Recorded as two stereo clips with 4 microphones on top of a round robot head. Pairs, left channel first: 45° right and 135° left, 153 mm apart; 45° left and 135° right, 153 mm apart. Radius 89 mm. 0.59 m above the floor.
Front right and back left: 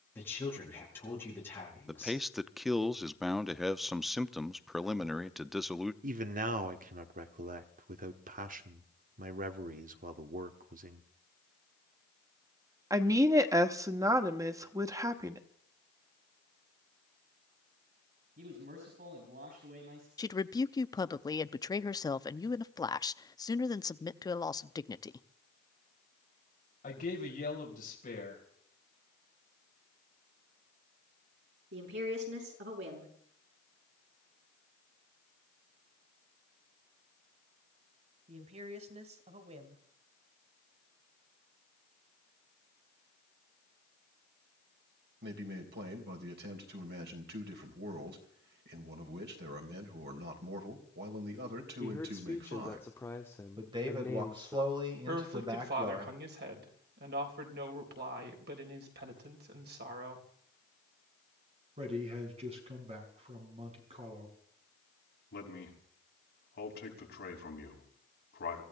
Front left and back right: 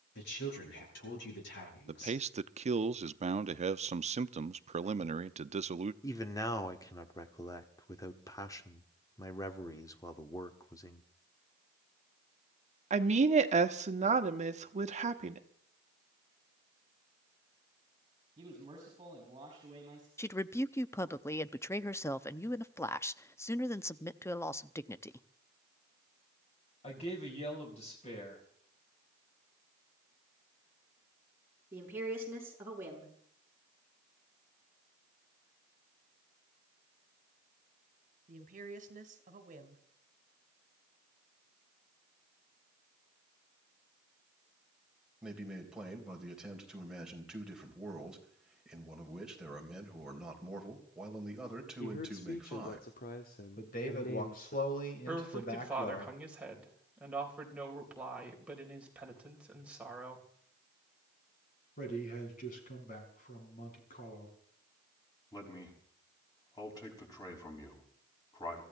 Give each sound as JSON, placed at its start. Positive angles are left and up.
{"t": 0.1, "sound": "a woman speaking", "azimuth_deg": 35, "distance_m": 9.5}
{"t": 1.9, "sound": "a man speaking", "azimuth_deg": -135, "distance_m": 0.7}
{"t": 6.0, "sound": "a man speaking", "azimuth_deg": 110, "distance_m": 1.4}
{"t": 12.9, "sound": "a woman speaking", "azimuth_deg": -160, "distance_m": 1.4}
{"t": 18.4, "sound": "a man speaking", "azimuth_deg": 160, "distance_m": 5.5}
{"t": 20.2, "sound": "a woman speaking", "azimuth_deg": -10, "distance_m": 0.7}
{"t": 26.8, "sound": "a man speaking", "azimuth_deg": -5, "distance_m": 4.0}
{"t": 31.7, "sound": "a woman speaking", "azimuth_deg": 145, "distance_m": 5.5}
{"t": 38.3, "sound": "a woman speaking", "azimuth_deg": -175, "distance_m": 2.5}
{"t": 45.2, "sound": "a man speaking", "azimuth_deg": 140, "distance_m": 3.5}
{"t": 51.8, "sound": "a man speaking", "azimuth_deg": 30, "distance_m": 1.4}
{"t": 53.6, "sound": "a man speaking", "azimuth_deg": 75, "distance_m": 3.5}
{"t": 55.1, "sound": "a woman speaking", "azimuth_deg": 140, "distance_m": 4.0}
{"t": 61.8, "sound": "a man speaking", "azimuth_deg": 85, "distance_m": 5.5}
{"t": 65.3, "sound": "a man speaking", "azimuth_deg": -25, "distance_m": 5.5}